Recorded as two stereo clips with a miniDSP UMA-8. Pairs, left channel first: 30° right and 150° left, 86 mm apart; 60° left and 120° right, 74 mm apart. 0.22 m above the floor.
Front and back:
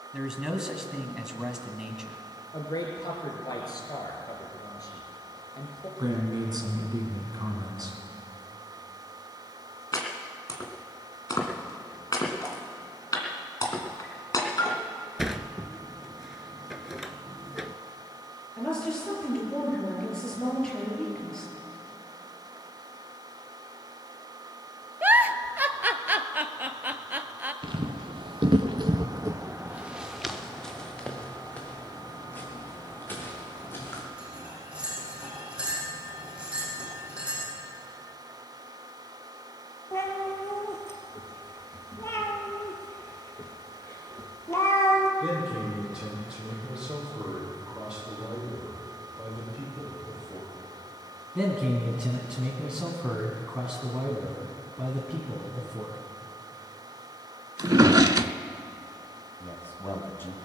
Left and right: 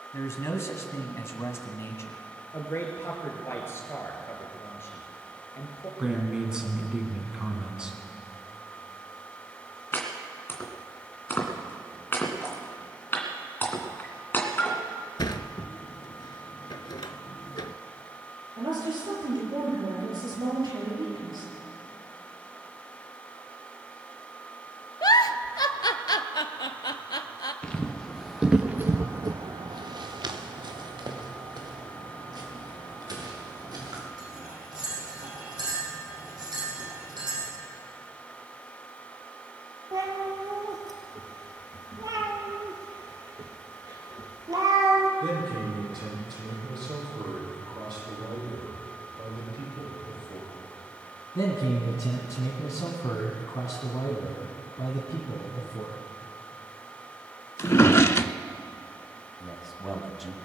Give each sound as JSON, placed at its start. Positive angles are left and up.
{"t": 0.1, "sound": "a man speaking", "azimuth_deg": 70, "distance_m": 1.7}
{"t": 2.5, "sound": "a man speaking", "azimuth_deg": 5, "distance_m": 3.0}
{"t": 6.0, "sound": "a man speaking", "azimuth_deg": 165, "distance_m": 2.5}
{"t": 9.9, "sound": "chopping", "azimuth_deg": 5, "distance_m": 2.0}
{"t": 15.2, "sound": "a sliding door", "azimuth_deg": 65, "distance_m": 0.7}
{"t": 18.6, "sound": "a woman speaking", "azimuth_deg": -110, "distance_m": 5.5}
{"t": 25.0, "sound": "a giggle", "azimuth_deg": 85, "distance_m": 0.6}
{"t": 27.6, "sound": "footsteps", "azimuth_deg": 135, "distance_m": 1.6}
{"t": 34.2, "sound": "cutlery clinking", "azimuth_deg": -135, "distance_m": 5.5}
{"t": 39.9, "sound": "a cat meowing", "azimuth_deg": -85, "distance_m": 2.0}
{"t": 45.2, "sound": "a man speaking", "azimuth_deg": -130, "distance_m": 6.5}
{"t": 51.4, "sound": "a man speaking", "azimuth_deg": 75, "distance_m": 1.8}
{"t": 57.6, "sound": "a drawer", "azimuth_deg": 110, "distance_m": 0.5}
{"t": 59.4, "sound": "a man speaking", "azimuth_deg": -35, "distance_m": 1.6}